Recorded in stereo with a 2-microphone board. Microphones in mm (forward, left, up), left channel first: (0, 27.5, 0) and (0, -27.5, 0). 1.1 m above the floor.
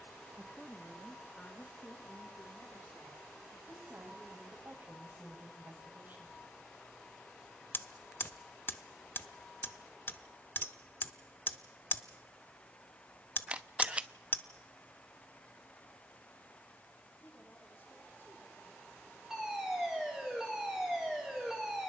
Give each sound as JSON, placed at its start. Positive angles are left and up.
{"t": 0.4, "sound": "a woman speaking", "side_deg": -15, "distance_m": 2.0}
{"t": 3.7, "sound": "a woman speaking", "side_deg": -35, "distance_m": 7.0}
{"t": 7.7, "sound": "hammering", "side_deg": 40, "distance_m": 0.9}
{"t": 13.5, "sound": "a camera shutter", "side_deg": -20, "distance_m": 0.5}
{"t": 17.2, "sound": "a woman speaking", "side_deg": 40, "distance_m": 7.5}
{"t": 19.3, "sound": "a fire alarm", "side_deg": -5, "distance_m": 9.5}